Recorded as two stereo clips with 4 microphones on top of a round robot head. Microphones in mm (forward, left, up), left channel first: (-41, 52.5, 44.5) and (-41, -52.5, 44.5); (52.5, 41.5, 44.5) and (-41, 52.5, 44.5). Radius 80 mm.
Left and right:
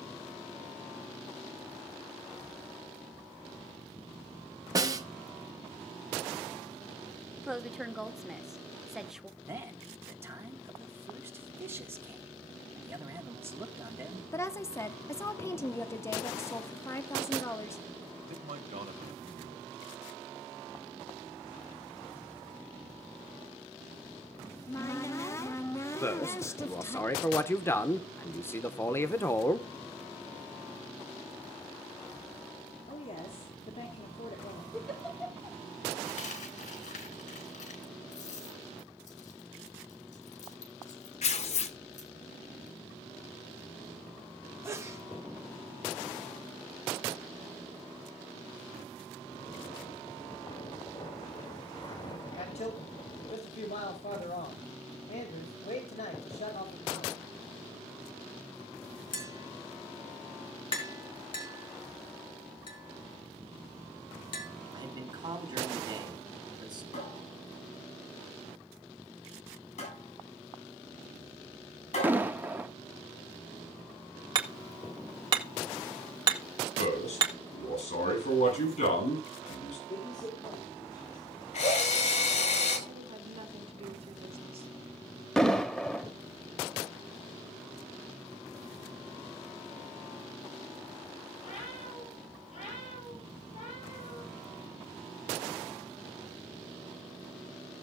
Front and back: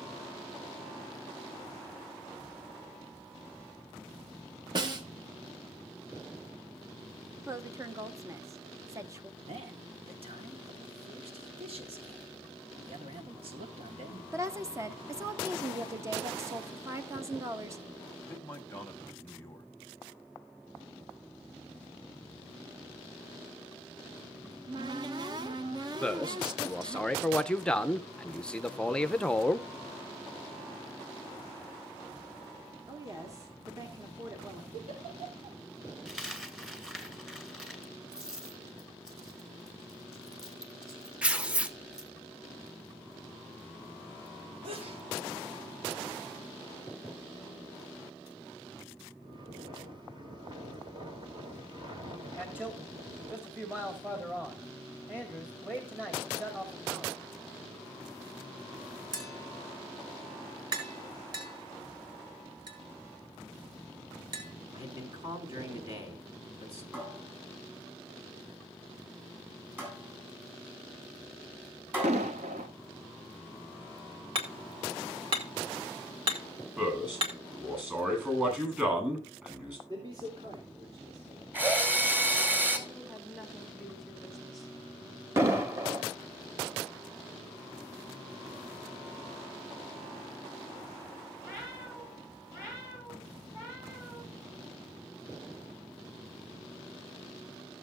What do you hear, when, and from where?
4.8 s a snare drum: 145° right, 1.1 m
7.4 s a woman speaking: 175° right, 0.7 m
9.4 s a man speaking: 160° right, 2 m
14.3 s a woman speaking: 135° left, 1.0 m
18.3 s a man speaking: 80° right, 1.4 m
24.5 s a cupboard door: 145° left, 0.5 m
26.0 s a man speaking: 60° left, 0.6 m
32.9 s a woman speaking: 120° left, 1.8 m
34.7 s a giggle: 175° left, 6 m
36.0 s a dropped coin: 90° left, 2.5 m
41.2 s tearing paper: 95° left, 1.0 m
44.6 s a sneeze: 155° right, 1.8 m
49.2 s snoring: 140° left, 2.5 m
52.4 s a man speaking: 100° left, 2 m
59.1 s tapping: 130° left, 3.5 m
64.7 s a man speaking: 135° right, 3 m
66.9 s a cupboard door: 105° left, 7 m
72.0 s an explosion: 160° right, 0.8 m
74.3 s hammering: 140° right, 1.8 m
76.8 s a man speaking: 105° left, 9.5 m
79.9 s a man speaking: 135° left, 3 m
81.5 s a drill: 105° left, 3 m
82.9 s a woman speaking: 95° right, 1.6 m
85.4 s an explosion: 170° left, 0.7 m
91.4 s a cat meowing: 115° left, 8 m